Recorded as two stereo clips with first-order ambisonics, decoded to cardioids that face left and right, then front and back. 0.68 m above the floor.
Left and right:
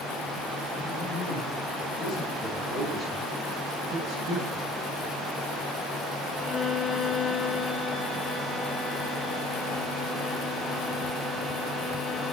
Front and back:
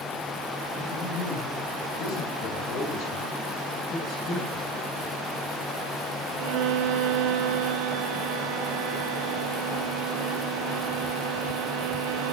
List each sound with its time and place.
0.8 s a man speaking: 30° left, 5 m; by 4.7 s 55° right, 4 m
6.4 s a violin: 170° left, 0.8 m